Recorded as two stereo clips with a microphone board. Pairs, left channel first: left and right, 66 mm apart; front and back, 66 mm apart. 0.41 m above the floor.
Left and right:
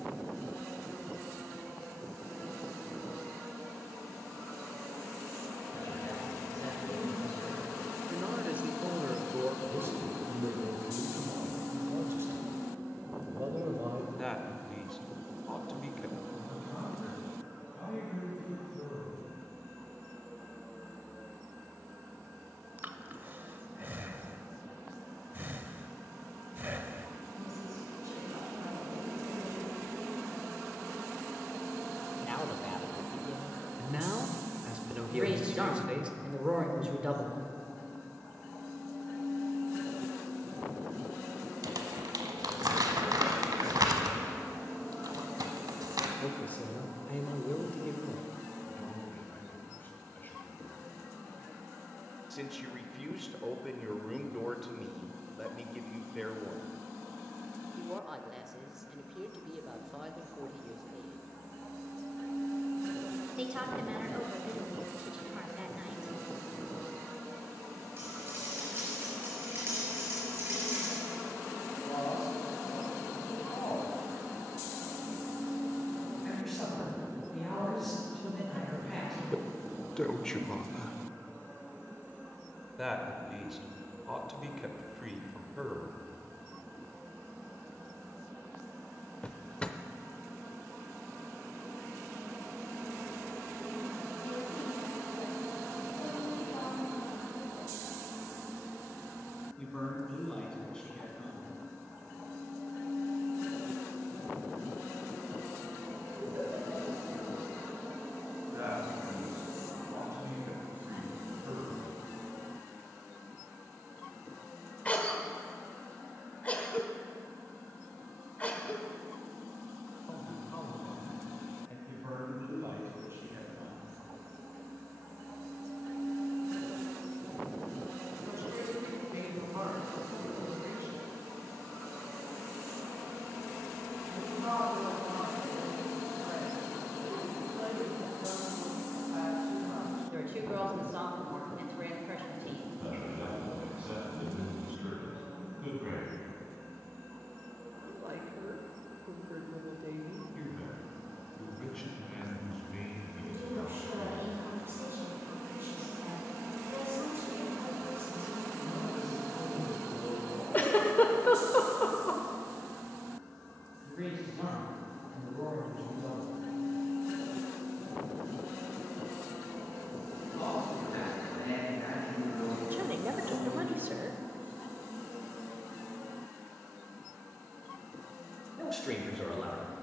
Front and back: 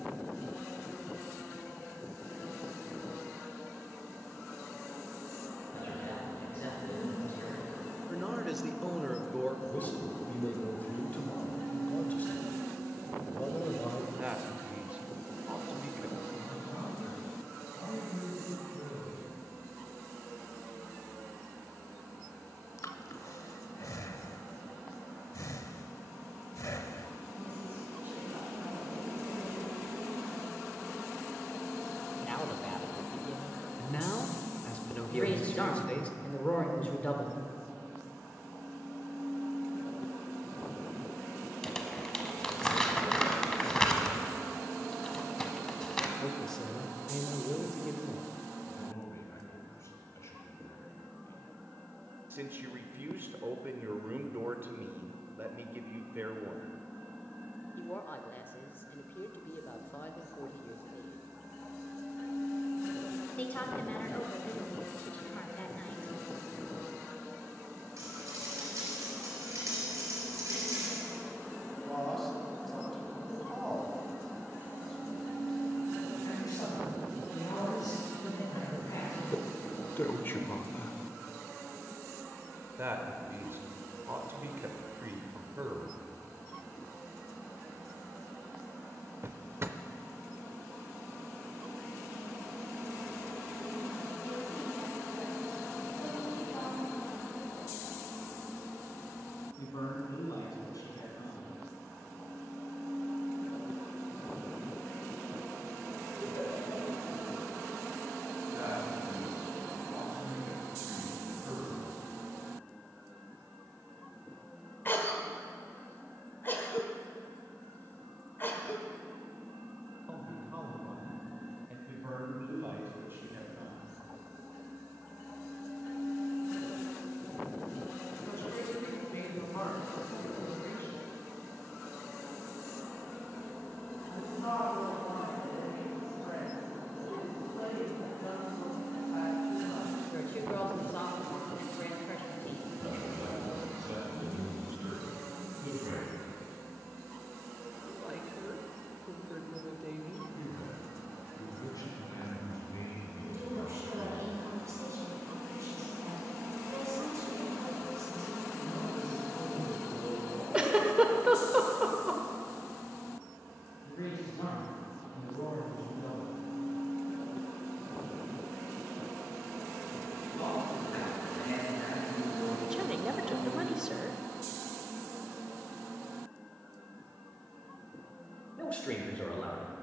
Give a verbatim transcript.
Bernard is the owner of Gore. Listen, you may go through tomorrow if you want to stay. Mother and I... That, please, ought to be careful. Now the battle was beginning. And now, as Pinocchio raised his arm, face, and the roaring was redoubled. Look, Marcella, I am unwilling to give in. Since you refuse to open your room door to me, let me give you fair warning. He wore eyeglasses and appeared to be about five and forty years of age. They talked the matter over bitterly at the kitchen hearth that night. Ross, oh. After supper, the hour is to midnight or past. Don't you bother. That, please, ought to be kept free from her. We burned blue lights when she had gone. That, please, ought to be kept free from her. Humpty Columbine. And we burned blue lights when she had gone. Such great grief made her heart full of emigration. I was not without mind at any of his friends, but it is the plague that does what has had too much. There are two girls in the sophomore and Fred in the freshman team. I should like to have accepted the new experience. Good training. I like her, whimpered little Davy. You bet. The wretched man whose main means we do not feel like any compensation for Crucius, and they assign two big white horses. Not as a token of loyal love. He raised his arm, and the roaring was redoubled. Lost for that, I had imagined we were going to... Channing never took the money, sir. No strangers are allowed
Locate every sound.
5.7 s a man speaking: 50° left, 6 m
8.1 s a man speaking: 95° right, 0.8 m
9.7 s a man speaking: 55° right, 1.7 m
14.2 s a man speaking: 155° left, 0.8 m
16.3 s a man speaking: straight ahead, 5.5 m
22.8 s breathing: 30° right, 0.6 m
27.4 s a woman speaking: 120° right, 4.5 m
32.2 s a man speaking: 55° left, 0.8 m
33.8 s a man speaking: 40° right, 0.9 m
35.1 s a man speaking: 30° right, 1.4 m
41.6 s crumpling: 80° right, 1.1 m
46.2 s a man speaking: 70° left, 0.9 m
48.6 s a man speaking: 35° left, 2.0 m
52.3 s a man speaking: straight behind, 0.9 m
57.8 s a woman speaking: 10° right, 0.8 m
63.4 s a woman speaking: 30° right, 1.2 m
68.0 s cutlery clinking: 140° right, 4.5 m
71.6 s a man speaking: 85° left, 3 m
76.2 s a man speaking: straight ahead, 3.5 m
79.3 s a man speaking: 15° left, 0.9 m
82.8 s a man speaking: 175° right, 1.2 m
89.2 s a drawer: 155° left, 0.5 m
94.2 s a woman speaking: 60° left, 2.5 m
99.6 s a man speaking: 10° left, 3.5 m
106.2 s a giggle: 35° right, 2.5 m
108.5 s a man speaking: 130° right, 4 m
114.8 s a cough: 35° left, 1.6 m
120.1 s a man speaking: 130° left, 1.8 m
121.9 s a man speaking: 130° right, 3 m
128.3 s a woman speaking: 50° right, 3 m
134.1 s a woman speaking: 45° right, 3 m
140.1 s a woman speaking: 45° right, 1.3 m
142.8 s a man speaking: 155° right, 4 m
147.8 s a woman speaking: 105° right, 1.4 m
150.3 s a man speaking: 5° left, 3.5 m
153.2 s a woman speaking: 140° right, 4.5 m
158.5 s a man speaking: straight ahead, 5 m
160.5 s a giggle: 120° left, 1.1 m
163.8 s a man speaking: 15° right, 2.5 m
170.4 s a man speaking: 65° left, 6 m
172.7 s a woman speaking: 110° right, 0.9 m
178.6 s a man speaking: 15° left, 1.3 m